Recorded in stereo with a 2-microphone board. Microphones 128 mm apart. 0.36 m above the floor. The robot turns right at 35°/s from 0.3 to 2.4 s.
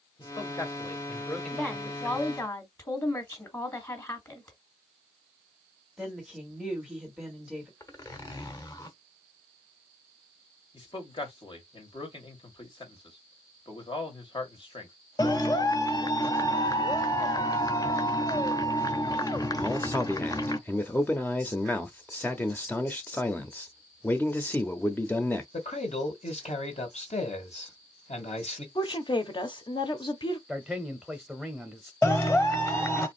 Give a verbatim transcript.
He spoke testily, in broken Then Wali Dad told the merchant all that had happened. Then the king knew he had been in David. He spoke gustily, in broken, incomplete sentences, but with all his heart and strength. All saw the end, and with open eyes and mouth sat in astonished silence, waiting to see what would be done next. The cradle is carried upstairs, and I sleep. Fortune favored us in that it was a beautiful... D'Artagnan placed the ring on his...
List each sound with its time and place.
0.2 s a man speaking: 35° left (ahead or behind), 1.3 m; by 2.4 s 25° right (ahead or behind), 1.3 m
1.5 s a woman speaking: 10° left, 1.7 m; by 4.6 s 45° left, 1.7 m
6.0 s a woman speaking: 5° right (ahead or behind), 2.5 m
7.8 s a zipper: 25° left (ahead or behind), 1.2 m
10.7 s a man speaking: 45° left (ahead or behind), 1.9 m
15.2 s a clap: 30° left (ahead or behind), 0.8 m
19.6 s a man speaking: 15° left (ahead or behind), 0.8 m
25.5 s a man speaking: 65° left (ahead or behind), 2.0 m
28.8 s a woman speaking: 40° left (ahead or behind), 1.0 m
30.5 s a man speaking: centre (ahead or behind), 0.9 m
32.0 s a clap: 20° left (ahead or behind), 0.9 m